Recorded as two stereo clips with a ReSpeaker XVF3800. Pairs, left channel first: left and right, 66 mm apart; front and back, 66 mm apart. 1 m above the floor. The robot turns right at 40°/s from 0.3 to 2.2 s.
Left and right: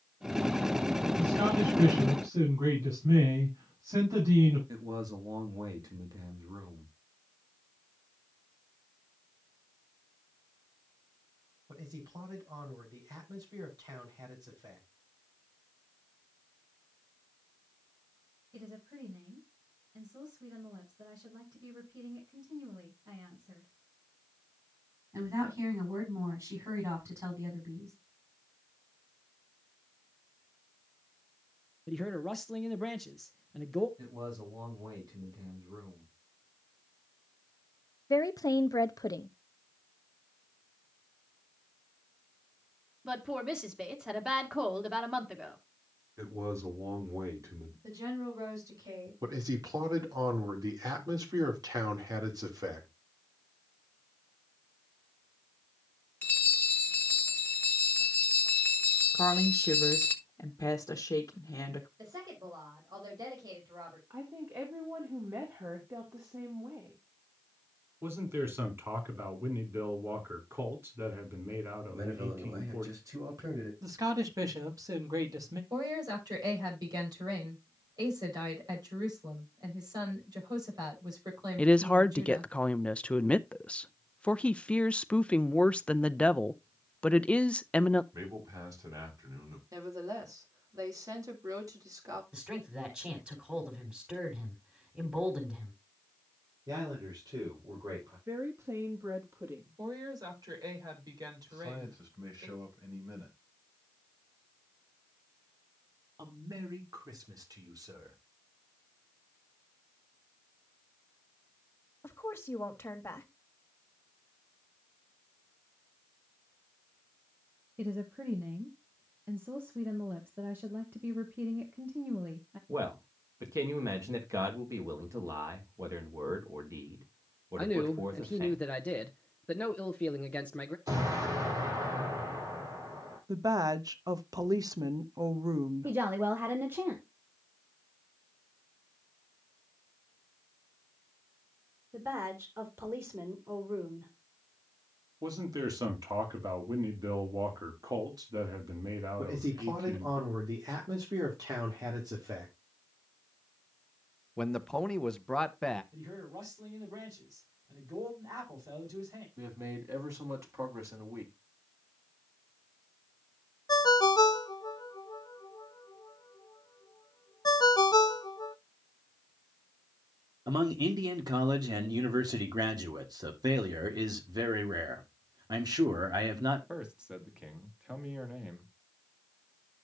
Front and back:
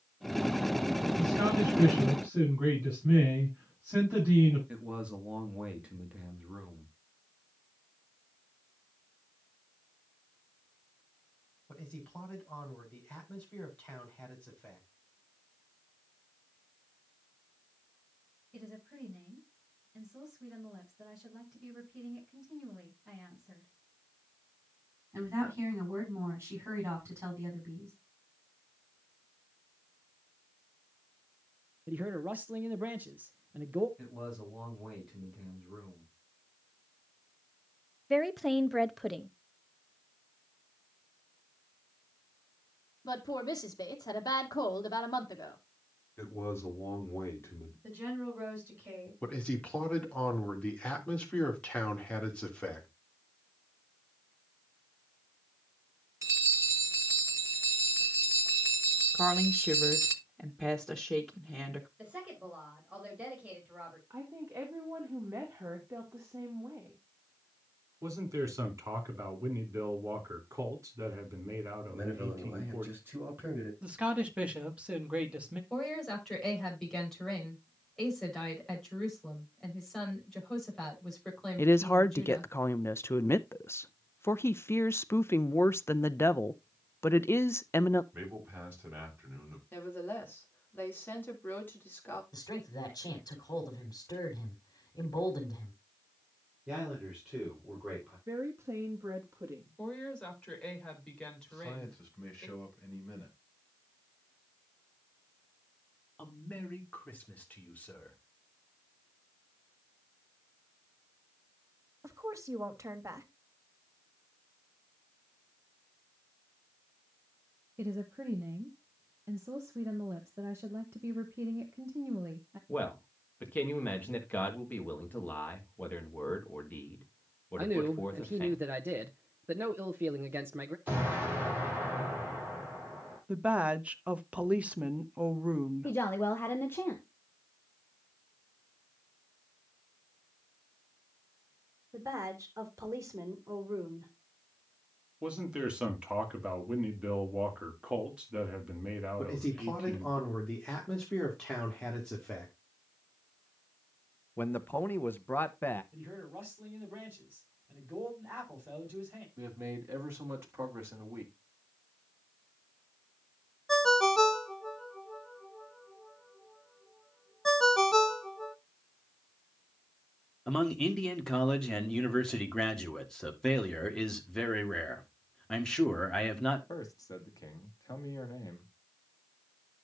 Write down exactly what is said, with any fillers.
Astonished bishops, in great dismay, sent the dean. It was a long way to Madame's room. But as he plodded onward, the atmosphere of town had its effect. It is a pretty name, and so sweet on the lips that I should like to be repeating it continually, I answered. And without hearing a word more, she hurried off to tell the other bees. But he heard a rustling in the branches, and a gold... It was a long way to Madame's room. Very plain bread pudding. But poor Missus Bates had a bad cold about a month ago. It was a long way to Madame. The general rose decayed. But as he plodded onward, the atmosphere of town had its effect. Carling shivered and passed a shaking hand. The second ballade, although dedicated to Robert. I think everyone who met her felt the same way. Wasn't there some talk about Whitney Bill Walker colts that had been made out of eighteen forty? Just two alternatives. The Scottish bishops, in great dismay. Four years after Ahab began to reign, Asa died at Jerusalem, and his son Jehoshaphat was proclaimed. It is hard to get the columnist to admit this, for he fears spoofing worse than the devil, but it is eminent. Mabel passed an afternoon of... Nevertheless, they sent abroad to discover... The strength of that chant took hold of him, stirred him, emboldened him. The islanders, too, were great. Very plain bread pudding. Four years after Ahab began to reign... Scientists may show up any minute. A Merry Christmas to you, sir. Of course you won't turn back. It is a pretty name, and so sweet on the lips that I should like to be repeating it continually. Well, but can you imagine that God will be willing to lie, whether in word or deed? Or I knew, and he knew that I did, but no ill feeling against my... The badge of Policeman O'Roon. He jolly well hadn't a chance. The badge of Policeman O'Roon. Wasn't there some talk about Whitney Bill Walker colts that had been made out but of... But as he plodded eighteen... onward, the atmosphere of town had its effect. When the pony was brought back... He heard a rustling in the branches, and a golden apple fell into his hand. We have made ever so much progress in a week. Among Indian college and university graduates, a failure is very rare. I'm sure I have not... First, said the king, tell me your name.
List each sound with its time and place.
1.2 s a man speaking: 150° right, 7.5 m; by 4.6 s 110° right, 7.5 m
4.7 s a man speaking: 105° right, 2.0 m
11.7 s a man speaking: 75° right, 5 m
18.5 s a woman speaking: 95° right, 7.5 m
25.1 s a woman speaking: 125° right, 6 m
31.9 s a man speaking: 170° left, 0.8 m
34.0 s a man speaking: 95° right, 6.5 m
38.1 s a woman speaking: 90° left, 0.7 m
43.0 s a woman speaking: 10° right, 1.9 m
46.2 s a man speaking: 55° right, 3.5 m
47.8 s a woman speaking: 115° right, 8.5 m
49.2 s a man speaking: 75° right, 2.5 m
56.2 s a bell: 145° left, 1.3 m
59.1 s a woman speaking: 90° left, 1.2 m
62.0 s a woman speaking: 110° right, 3.5 m
64.1 s a woman speaking: 125° right, 2.5 m
68.0 s a man speaking: 140° right, 3.5 m
71.9 s a man speaking: 120° right, 7.5 m
73.8 s a man speaking: 110° right, 1.9 m
75.7 s a woman speaking: 85° right, 5 m
81.6 s a woman speaking: 25° left, 0.5 m
88.1 s a man speaking: 120° right, 5 m
89.7 s a woman speaking: 60° right, 3 m
92.3 s a man speaking: 20° right, 4.5 m
96.7 s a man speaking: 100° right, 4 m
98.3 s a woman speaking: 135° right, 1.9 m
99.8 s a woman speaking: 75° right, 3.5 m
101.5 s a man speaking: 80° right, 7 m
106.2 s a man speaking: 70° right, 2.5 m
112.0 s a woman speaking: 140° left, 1.5 m
117.8 s a woman speaking: 140° right, 1.1 m
122.7 s a man speaking: 60° right, 1.5 m
127.6 s a man speaking: 145° left, 0.7 m
130.9 s an explosion: 115° right, 6.5 m
133.3 s a woman speaking: 110° right, 0.8 m
135.8 s a woman speaking: 45° right, 0.9 m
141.9 s a woman speaking: 140° right, 3 m
145.2 s a man speaking: 105° right, 2 m
149.2 s a man speaking: 80° right, 2 m
154.4 s a man speaking: 15° left, 0.8 m
155.9 s a man speaking: 115° right, 6 m
159.4 s a man speaking: 130° right, 2.5 m
163.7 s a ringtone: 85° left, 0.6 m
170.5 s a man speaking: 80° right, 1.7 m
176.7 s a man speaking: 15° right, 1.8 m